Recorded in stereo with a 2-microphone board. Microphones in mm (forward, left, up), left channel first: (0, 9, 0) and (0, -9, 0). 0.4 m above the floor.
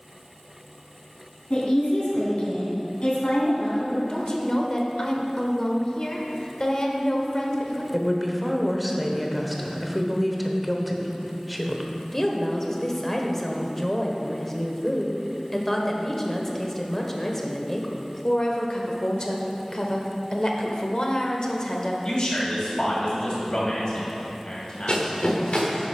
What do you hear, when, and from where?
1.5 s a woman speaking: 70° left (ahead or behind), 3.5 m
4.1 s a woman speaking: 35° left (ahead or behind), 1.2 m
7.9 s a woman speaking: 5° right (ahead or behind), 1.0 m
12.0 s a woman speaking: 15° left (ahead or behind), 1.1 m
18.2 s a woman speaking: 40° left (ahead or behind), 1.0 m
22.0 s a man speaking: 45° left (ahead or behind), 3 m
24.9 s running footsteps: 50° left (ahead or behind), 3 m